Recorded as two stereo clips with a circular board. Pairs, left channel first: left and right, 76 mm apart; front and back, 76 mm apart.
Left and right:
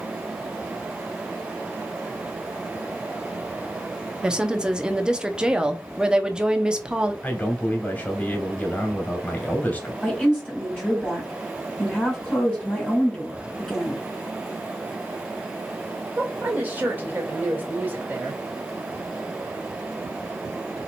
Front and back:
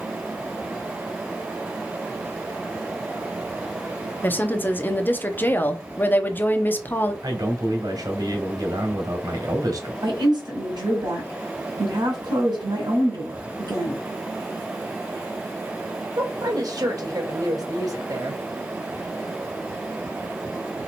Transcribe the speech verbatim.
There's sentences in the district jail where they would join Miss Paul. I don't believe I shall be able to get on without my eldest daughter. I instantly drew back and half closed my own door again. Don't find his shirt to hear the newest music there.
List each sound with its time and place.
4.2 s a woman speaking: 20° right, 0.6 m
7.2 s a man speaking: 160° left, 1.6 m
10.0 s a woman speaking: 175° left, 2 m
16.2 s a woman speaking: 155° right, 2 m